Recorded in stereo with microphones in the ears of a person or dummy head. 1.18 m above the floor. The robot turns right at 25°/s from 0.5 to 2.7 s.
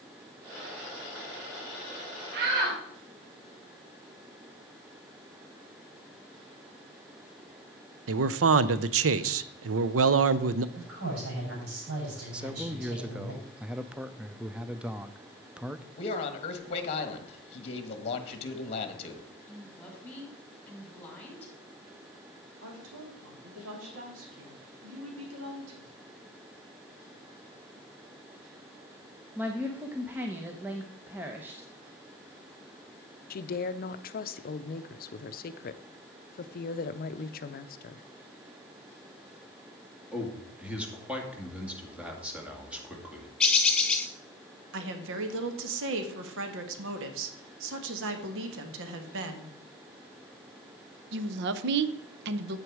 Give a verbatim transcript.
They were fond of the chase and were well armed with... No of course, I had not the slightest intention. Several years ago, I had a partner who had a dog. Part? We are on Earthquake Island. He gave the longitude and latitude. You love me and blind? I told you that I should ask you. You would be delighted. My beautiful companion at length perished. She dared not trust the old negress with her secret, for fear that it might reach her master. Oh, he is quite convinced of that, said Alice quickly. I have very little to say for Frederick's motives, such as I believe them to have been. You love me and believe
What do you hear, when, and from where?
2.3 s a shout: 60° right (ahead or behind), 2 m; by 2.8 s 55° right (ahead or behind), 2 m
8.1 s a man speaking: 65° right (ahead or behind), 0.6 m
10.8 s a woman speaking: 85° right, 7.5 m
12.3 s a man speaking: 5° right (ahead or behind), 0.5 m
16.0 s a man speaking: 35° left (ahead or behind), 1.4 m
19.5 s a woman speaking: 15° left (ahead or behind), 5 m
22.6 s a woman speaking: 80° right, 3.5 m
29.4 s a woman speaking: 10° right (ahead or behind), 0.9 m
33.3 s a woman speaking: 45° left (ahead or behind), 0.5 m
40.1 s a man speaking: 10° right (ahead or behind), 2 m
43.4 s a bird: 5° left (ahead or behind), 0.8 m
44.7 s a woman speaking: 80° right, 1.6 m
51.1 s a woman speaking: 65° right (ahead or behind), 0.8 m